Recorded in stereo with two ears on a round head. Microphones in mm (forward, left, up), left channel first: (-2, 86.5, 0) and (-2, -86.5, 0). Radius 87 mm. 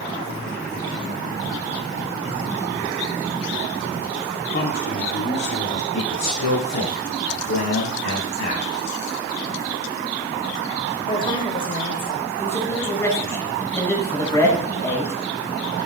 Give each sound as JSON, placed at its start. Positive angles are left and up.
{"t": 4.5, "sound": "a man speaking", "side_deg": 50, "distance_m": 1.6}
{"t": 5.9, "sound": "a man speaking", "side_deg": 70, "distance_m": 6.0}
{"t": 11.1, "sound": "a woman speaking", "side_deg": 30, "distance_m": 2.0}
{"t": 12.4, "sound": "a man speaking", "side_deg": 15, "distance_m": 3.5}